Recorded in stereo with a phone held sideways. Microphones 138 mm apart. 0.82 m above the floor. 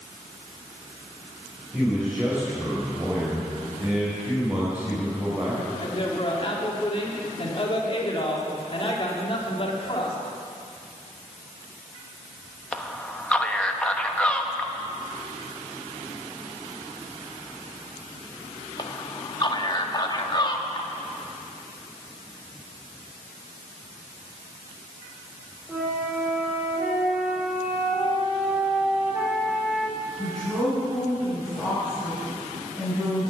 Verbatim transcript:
He was just her employer. In a few months he would go back. There were ample pudding and Ugg ate it all, and I got nothing but a crust. Clear, touch and go. Clear, touch and go. He drove home in Foxwood and drove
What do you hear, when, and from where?
1.7 s a man speaking: 15° right (ahead or behind), 4 m
5.8 s a man speaking: 40° left (ahead or behind), 2.5 m
12.7 s a man speaking: 10° left (ahead or behind), 1.1 m
18.8 s a man speaking: 35° left (ahead or behind), 1.2 m
25.7 s a flute: 10° right (ahead or behind), 2.5 m
30.2 s a woman speaking: 5° left (ahead or behind), 6 m